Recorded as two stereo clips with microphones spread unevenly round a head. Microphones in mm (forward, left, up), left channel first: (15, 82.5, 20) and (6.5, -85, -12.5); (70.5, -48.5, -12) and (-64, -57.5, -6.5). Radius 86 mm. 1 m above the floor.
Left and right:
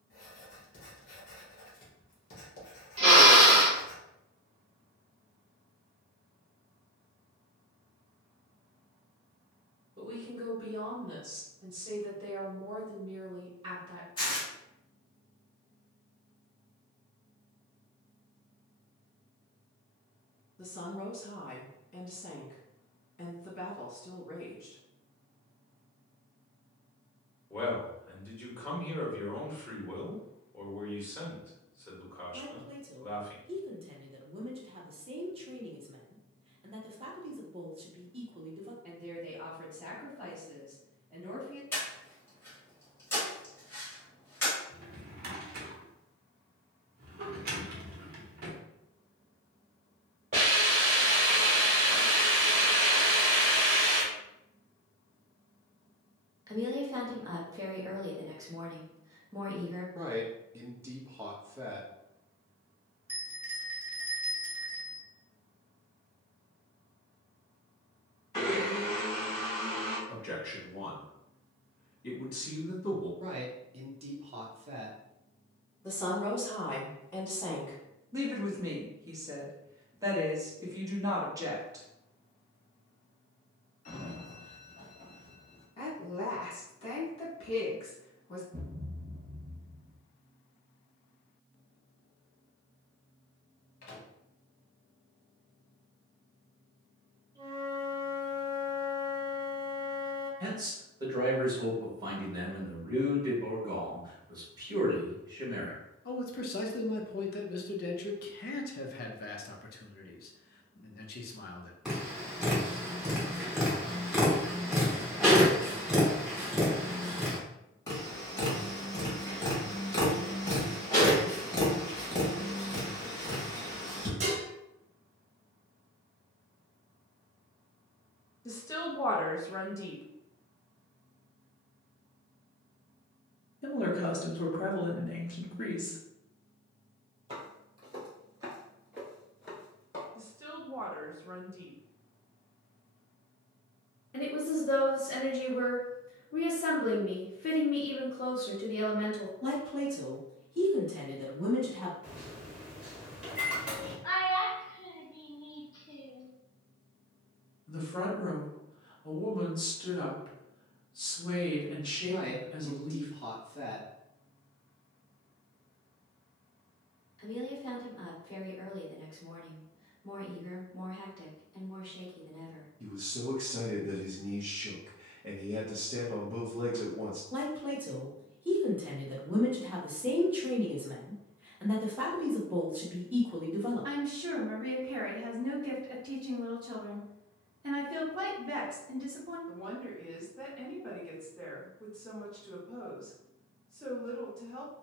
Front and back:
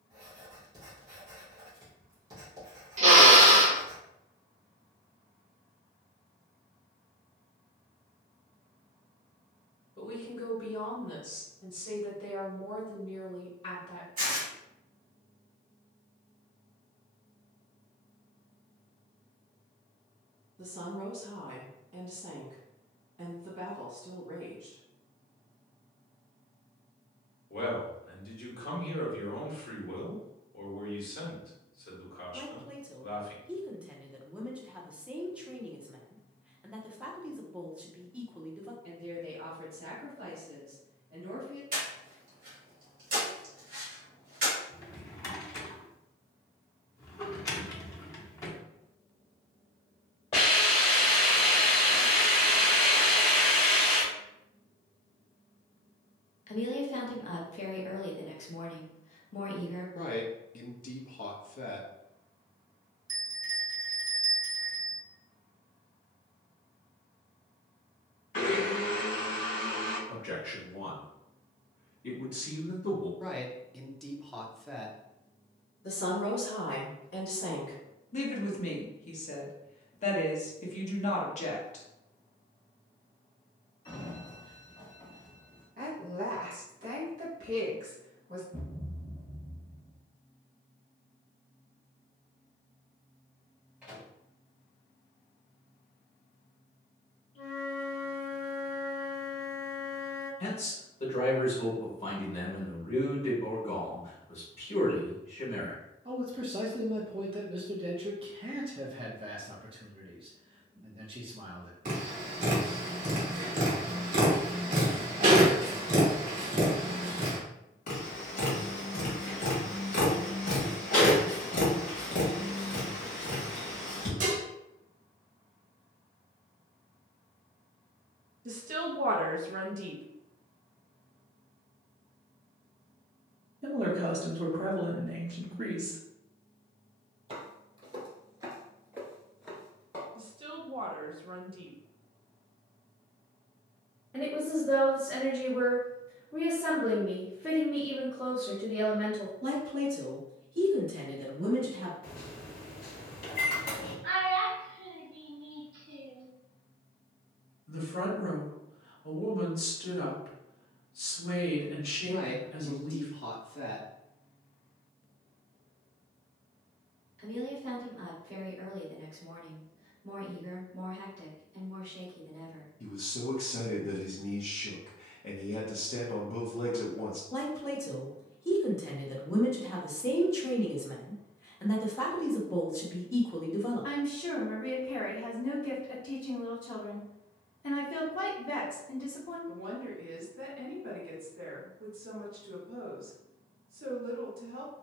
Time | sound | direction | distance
0.1 | writing | 125° left | 1.0 m
3.0 | a drill | 145° right | 0.8 m
10.0 | a woman speaking | 45° right | 1.2 m
14.2 | tearing paper | 155° left | 1.4 m
20.6 | a woman speaking | 130° left | 1.4 m
27.5 | a man speaking | 5° left | 1.2 m
32.3 | a woman speaking | 95° right | 0.6 m
38.8 | a woman speaking | 175° left | 1.2 m
41.7 | breathing | 170° left | 1.2 m
44.7 | a drawer | 60° right | 0.8 m
50.3 | a hiss | 40° right | 1.3 m
56.5 | a woman speaking | 25° right | 0.9 m
60.0 | a man speaking | 20° right | 0.7 m
63.1 | a bell | 175° left | 0.6 m
68.3 | a blender | 15° left | 1.5 m
70.1 | a man speaking | 45° left | 0.9 m
73.2 | a man speaking | 80° right | 0.7 m
75.8 | a woman speaking | 20° left | 1.4 m
78.1 | a woman speaking | 25° right | 0.9 m
83.8 | a sliding door | 60° left | 0.8 m
85.8 | a woman speaking | 150° left | 1.3 m
88.5 | a thud | 65° right | 1.3 m
93.8 | a microwave | 100° left | 0.9 m
97.3 | a flute | 15° right | 0.7 m
100.4 | a man speaking | 30° right | 1.4 m
106.0 | a man speaking | 125° left | 0.5 m
111.8 | tapping | 175° left | 0.9 m
117.9 | tapping | 15° left | 1.5 m
124.2 | dishes clattering | 150° right | 0.6 m
128.4 | a woman speaking | 165° left | 0.5 m
133.6 | a woman speaking | 135° left | 0.8 m
137.3 | footsteps | 150° right | 1.4 m
140.2 | a woman speaking | 145° right | 0.5 m
144.1 | a woman speaking | 100° left | 0.6 m
149.4 | a woman speaking | straight behind | 1.2 m
152.0 | a microwave | 10° right | 1.2 m
154.0 | a child speaking | 160° left | 0.7 m
157.7 | a woman speaking | 20° left | 1.1 m
162.1 | a man speaking | 20° left | 1.6 m
167.2 | a woman speaking | 155° left | 1.1 m
172.8 | a man speaking | 35° right | 0.6 m
177.3 | a woman speaking | 40° right | 0.6 m
183.8 | a woman speaking | 30° right | 1.0 m
189.5 | a woman speaking | 175° left | 0.9 m